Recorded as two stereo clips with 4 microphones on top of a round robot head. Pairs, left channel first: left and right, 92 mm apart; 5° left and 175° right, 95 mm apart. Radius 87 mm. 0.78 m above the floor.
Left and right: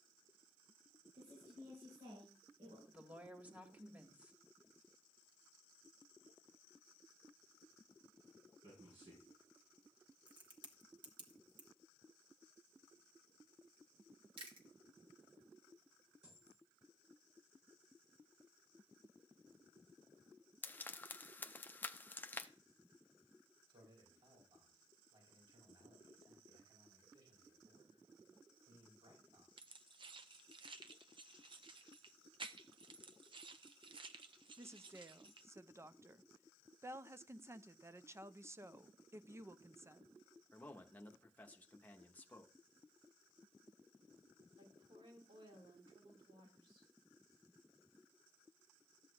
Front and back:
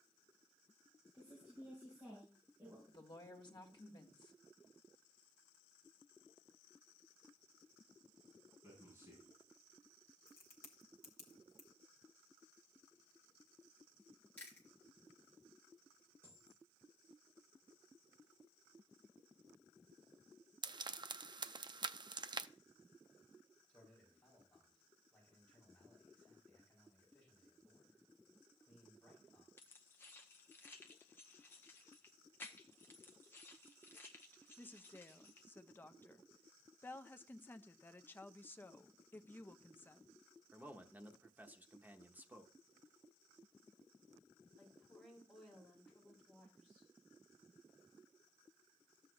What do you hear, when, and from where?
1.1 s a woman speaking: 90° right, 7 m; by 2.8 s 105° right, 5.5 m
2.9 s a woman speaking: 20° right, 1.7 m
8.6 s a man speaking: 105° right, 6.5 m
10.3 s a crack: 60° right, 1.7 m
14.4 s chewing: 70° right, 1.7 m
16.2 s a dropped coin: 105° right, 6.5 m
20.6 s frying: 155° left, 0.5 m
23.7 s a man speaking: 75° right, 4.5 m
29.6 s keys jangling: 65° right, 0.7 m
34.6 s a woman speaking: 50° right, 0.6 m
40.5 s a man speaking: 135° left, 1.0 m
44.6 s a woman speaking: 75° right, 5.5 m